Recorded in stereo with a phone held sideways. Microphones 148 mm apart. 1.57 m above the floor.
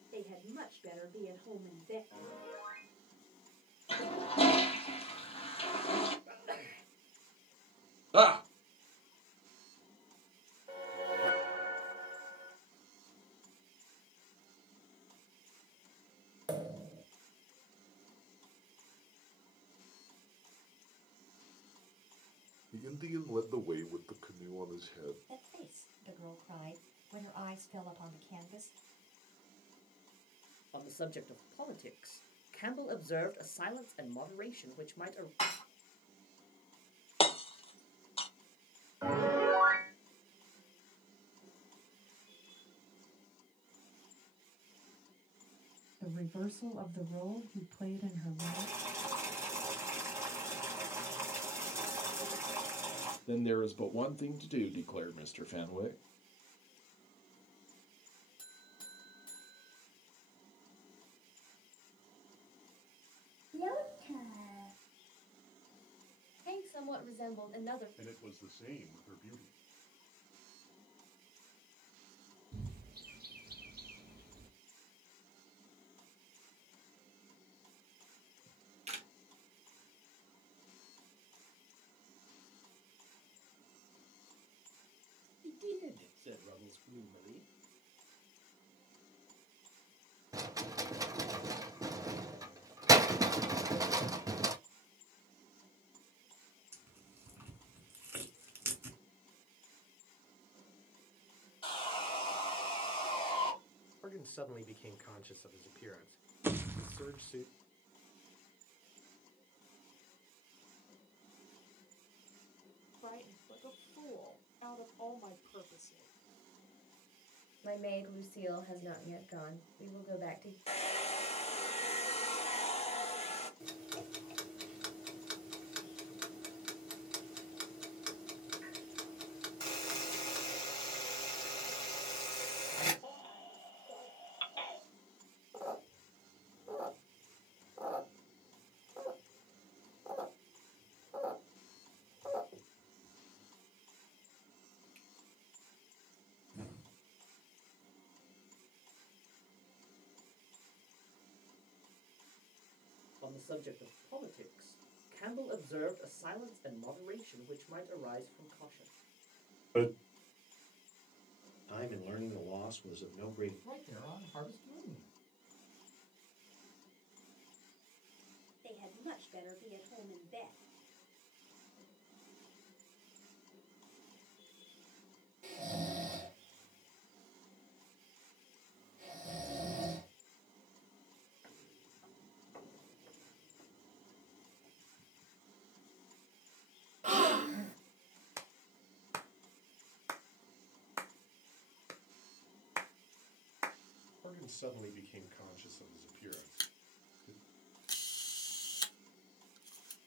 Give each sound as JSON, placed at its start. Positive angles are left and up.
{"t": 0.1, "sound": "a woman speaking", "side_deg": -80, "distance_m": 1.1}
{"t": 2.1, "sound": "a piano", "side_deg": 45, "distance_m": 1.2}
{"t": 3.9, "sound": "a toilet flushing", "side_deg": 40, "distance_m": 0.7}
{"t": 6.3, "sound": "a sneeze", "side_deg": -70, "distance_m": 1.0}
{"t": 8.1, "sound": "a shout", "side_deg": -35, "distance_m": 0.5}
{"t": 10.7, "sound": "a whoosh", "side_deg": -35, "distance_m": 1.7}
{"t": 16.5, "sound": "a pop", "side_deg": -30, "distance_m": 0.6}
{"t": 22.7, "sound": "a man speaking", "side_deg": -25, "distance_m": 0.8}
{"t": 25.3, "sound": "a woman speaking", "side_deg": -45, "distance_m": 1.4}
{"t": 30.7, "sound": "a man speaking", "side_deg": 70, "distance_m": 0.6}
{"t": 35.4, "sound": "dishes clattering", "side_deg": 40, "distance_m": 1.2}
{"t": 37.2, "sound": "hammering", "side_deg": 40, "distance_m": 0.5}
{"t": 39.0, "sound": "a piano", "side_deg": -20, "distance_m": 1.1}
{"t": 46.0, "sound": "a woman speaking", "side_deg": -10, "distance_m": 1.5}
{"t": 48.4, "sound": "boiling", "side_deg": -15, "distance_m": 1.6}
{"t": 53.3, "sound": "a man speaking", "side_deg": 45, "distance_m": 0.5}
{"t": 58.4, "sound": "a buzzer", "side_deg": 30, "distance_m": 1.0}
{"t": 63.5, "sound": "a child speaking", "side_deg": -25, "distance_m": 1.0}
{"t": 66.5, "sound": "a woman speaking", "side_deg": 75, "distance_m": 1.5}
{"t": 68.0, "sound": "a man speaking", "side_deg": 15, "distance_m": 0.8}
{"t": 72.5, "sound": "a bird", "side_deg": -85, "distance_m": 0.7}
{"t": 78.5, "sound": "a camera shutter", "side_deg": -45, "distance_m": 1.0}
{"t": 85.4, "sound": "a man speaking", "side_deg": -45, "distance_m": 0.7}
{"t": 90.3, "sound": "a rattle", "side_deg": -20, "distance_m": 0.6}
{"t": 96.7, "sound": "tearing paper", "side_deg": -15, "distance_m": 1.6}
{"t": 101.6, "sound": "sawing", "side_deg": 35, "distance_m": 1.3}
{"t": 104.0, "sound": "a man speaking", "side_deg": 10, "distance_m": 0.7}
{"t": 106.4, "sound": "a pop", "side_deg": -15, "distance_m": 0.6}
{"t": 113.0, "sound": "a woman speaking", "side_deg": 45, "distance_m": 0.8}
{"t": 117.6, "sound": "a woman speaking", "side_deg": 75, "distance_m": 1.5}
{"t": 120.7, "sound": "a hair dryer", "side_deg": 40, "distance_m": 0.6}
{"t": 123.6, "sound": "ticking", "side_deg": -5, "distance_m": 1.4}
{"t": 129.6, "sound": "a buzzer", "side_deg": 25, "distance_m": 2.0}
{"t": 133.0, "sound": "a baby crying", "side_deg": 25, "distance_m": 1.1}
{"t": 135.5, "sound": "a squeak", "side_deg": -10, "distance_m": 1.0}
{"t": 142.5, "sound": "a finger snap", "side_deg": -50, "distance_m": 1.4}
{"t": 146.5, "sound": "an explosion", "side_deg": -15, "distance_m": 0.8}
{"t": 153.2, "sound": "a man speaking", "side_deg": -85, "distance_m": 1.1}
{"t": 159.8, "sound": "hammering", "side_deg": 0, "distance_m": 1.6}
{"t": 161.7, "sound": "a man speaking", "side_deg": 50, "distance_m": 1.3}
{"t": 163.6, "sound": "a man speaking", "side_deg": 30, "distance_m": 2.0}
{"t": 168.6, "sound": "a woman speaking", "side_deg": -55, "distance_m": 1.6}
{"t": 175.4, "sound": "snoring", "side_deg": -55, "distance_m": 1.0}
{"t": 181.4, "sound": "footsteps", "side_deg": 5, "distance_m": 1.8}
{"t": 187.0, "sound": "a gasp", "side_deg": -50, "distance_m": 0.7}
{"t": 188.4, "sound": "a clap", "side_deg": -20, "distance_m": 0.5}
{"t": 194.2, "sound": "a man speaking", "side_deg": 55, "distance_m": 1.3}
{"t": 196.3, "sound": "a camera shutter", "side_deg": 25, "distance_m": 0.7}